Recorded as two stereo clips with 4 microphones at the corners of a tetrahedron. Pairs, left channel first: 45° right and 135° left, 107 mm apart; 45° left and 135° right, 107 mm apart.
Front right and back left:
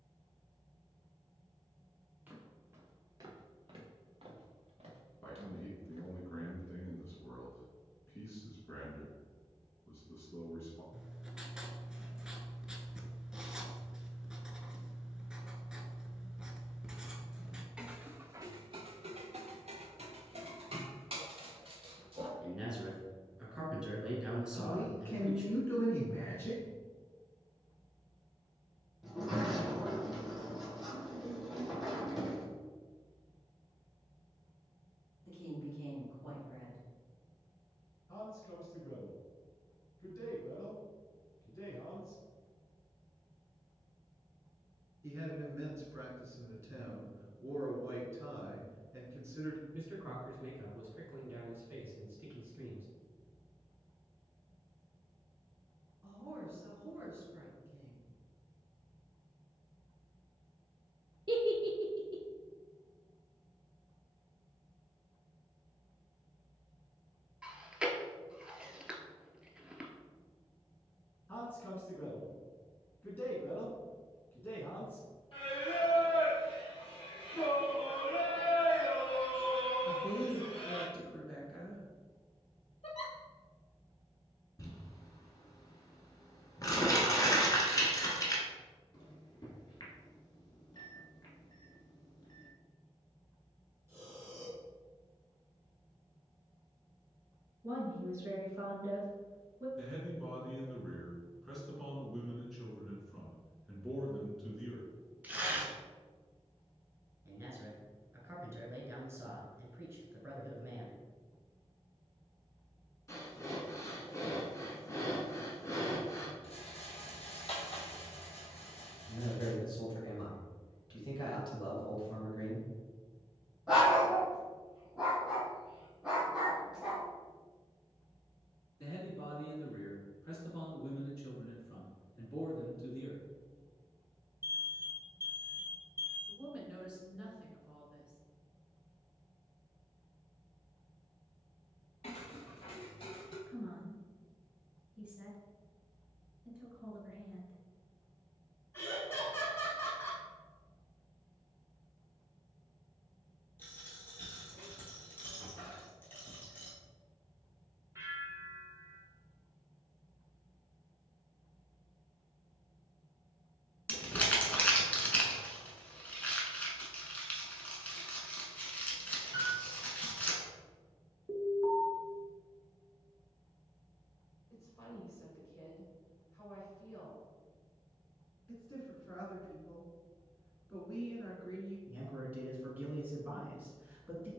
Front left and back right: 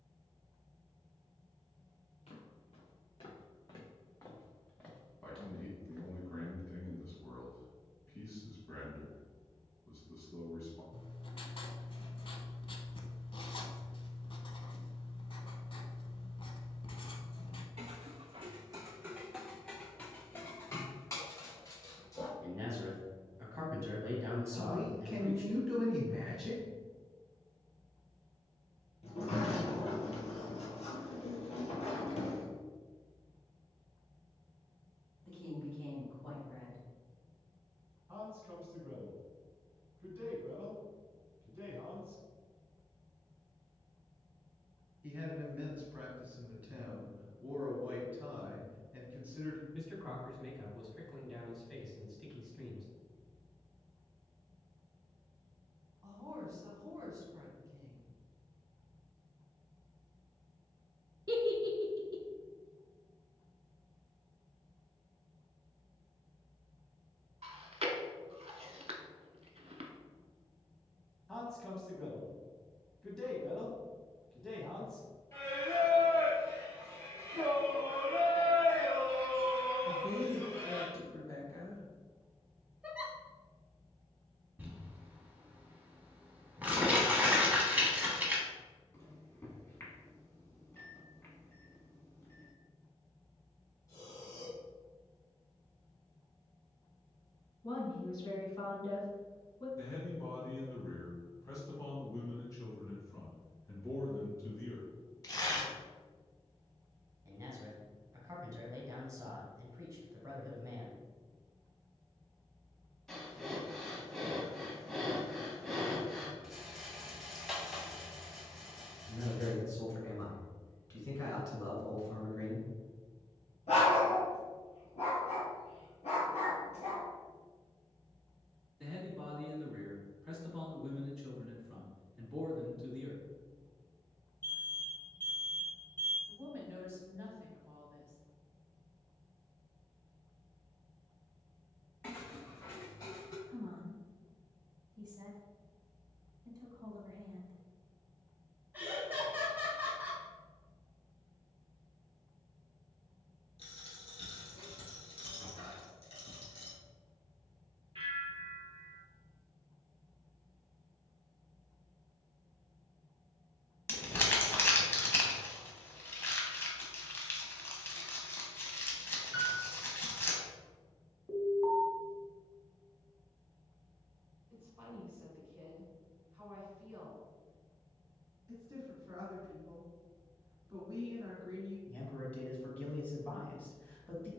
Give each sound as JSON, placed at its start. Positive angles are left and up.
{"t": 2.3, "sound": "footsteps", "azimuth_deg": 60, "distance_m": 1.4}
{"t": 5.2, "sound": "a man speaking", "azimuth_deg": 0, "distance_m": 1.2}
{"t": 10.9, "sound": "writing", "azimuth_deg": 55, "distance_m": 0.6}
{"t": 17.8, "sound": "footsteps", "azimuth_deg": -145, "distance_m": 0.7}
{"t": 22.4, "sound": "a man speaking", "azimuth_deg": -150, "distance_m": 1.5}
{"t": 24.5, "sound": "a man speaking", "azimuth_deg": -50, "distance_m": 1.3}
{"t": 29.0, "sound": "a sliding door", "azimuth_deg": 45, "distance_m": 1.2}
{"t": 35.2, "sound": "a woman speaking", "azimuth_deg": 0, "distance_m": 1.6}
{"t": 38.1, "sound": "a man speaking", "azimuth_deg": -80, "distance_m": 1.8}
{"t": 45.0, "sound": "a man speaking", "azimuth_deg": 165, "distance_m": 1.2}
{"t": 49.7, "sound": "a man speaking", "azimuth_deg": 135, "distance_m": 1.5}
{"t": 56.0, "sound": "a woman speaking", "azimuth_deg": -170, "distance_m": 1.3}
{"t": 61.3, "sound": "a giggle", "azimuth_deg": 175, "distance_m": 0.6}
{"t": 67.4, "sound": "chewing", "azimuth_deg": -145, "distance_m": 0.6}
{"t": 71.3, "sound": "a man speaking", "azimuth_deg": -30, "distance_m": 1.2}
{"t": 75.3, "sound": "singing", "azimuth_deg": -15, "distance_m": 1.7}
{"t": 79.8, "sound": "a woman speaking", "azimuth_deg": 30, "distance_m": 1.4}
{"t": 82.8, "sound": "a giggle", "azimuth_deg": -55, "distance_m": 0.9}
{"t": 84.6, "sound": "crumpling", "azimuth_deg": -70, "distance_m": 1.1}
{"t": 88.9, "sound": "a microwave", "azimuth_deg": -15, "distance_m": 1.2}
{"t": 93.9, "sound": "breathing", "azimuth_deg": 80, "distance_m": 1.9}
{"t": 97.6, "sound": "a woman speaking", "azimuth_deg": 80, "distance_m": 1.6}
{"t": 99.8, "sound": "a man speaking", "azimuth_deg": 45, "distance_m": 1.3}
{"t": 105.2, "sound": "tearing paper", "azimuth_deg": 70, "distance_m": 0.7}
{"t": 107.2, "sound": "a man speaking", "azimuth_deg": -175, "distance_m": 1.2}
{"t": 113.1, "sound": "breathing", "azimuth_deg": -35, "distance_m": 1.0}
{"t": 116.4, "sound": "a rattle", "azimuth_deg": -45, "distance_m": 1.2}
{"t": 119.1, "sound": "a man speaking", "azimuth_deg": -10, "distance_m": 1.8}
{"t": 123.7, "sound": "a dog barking", "azimuth_deg": 50, "distance_m": 1.5}
{"t": 128.8, "sound": "a man speaking", "azimuth_deg": -45, "distance_m": 1.2}
{"t": 134.4, "sound": "an alarm", "azimuth_deg": 95, "distance_m": 1.0}
{"t": 136.3, "sound": "a woman speaking", "azimuth_deg": -160, "distance_m": 1.1}
{"t": 142.0, "sound": "footsteps", "azimuth_deg": -30, "distance_m": 1.0}
{"t": 143.5, "sound": "a woman speaking", "azimuth_deg": -150, "distance_m": 1.2}
{"t": 148.7, "sound": "laughter", "azimuth_deg": -80, "distance_m": 1.1}
{"t": 153.6, "sound": "a dropped coin", "azimuth_deg": 25, "distance_m": 1.5}
{"t": 157.9, "sound": "a bell", "azimuth_deg": -165, "distance_m": 0.7}
{"t": 163.9, "sound": "crumpling", "azimuth_deg": 5, "distance_m": 0.8}
{"t": 169.3, "sound": "a piano", "azimuth_deg": 170, "distance_m": 1.2}
{"t": 171.3, "sound": "an alarm", "azimuth_deg": 155, "distance_m": 0.9}
{"t": 174.5, "sound": "a woman speaking", "azimuth_deg": -80, "distance_m": 1.8}
{"t": 178.5, "sound": "a woman speaking", "azimuth_deg": -115, "distance_m": 1.8}
{"t": 181.9, "sound": "a man speaking", "azimuth_deg": 90, "distance_m": 1.1}